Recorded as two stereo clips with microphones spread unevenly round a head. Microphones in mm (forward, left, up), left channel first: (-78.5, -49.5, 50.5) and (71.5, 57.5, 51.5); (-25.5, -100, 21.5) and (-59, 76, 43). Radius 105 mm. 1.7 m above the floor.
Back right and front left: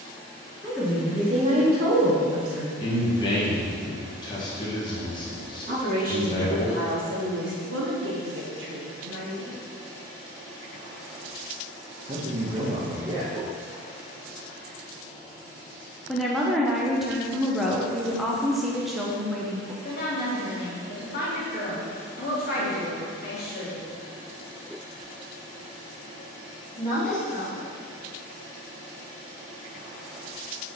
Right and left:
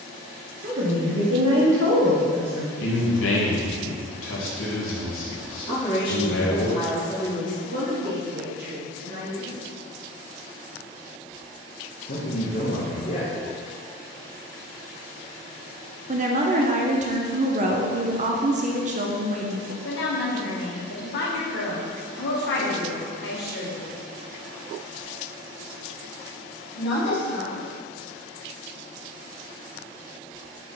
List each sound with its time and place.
0.6 s a woman speaking: 120° left, 2 m; by 2.7 s 15° left, 1.6 m
2.8 s a man speaking: 75° right, 1.9 m
5.7 s a woman speaking: 10° right, 1.4 m
7.6 s a woman speaking: 55° left, 1.3 m
12.1 s a man speaking: 30° right, 1.1 m
16.1 s a woman speaking: 125° left, 0.8 m
19.8 s a woman speaking: 105° right, 2.5 m
26.8 s a woman speaking: 95° right, 2.5 m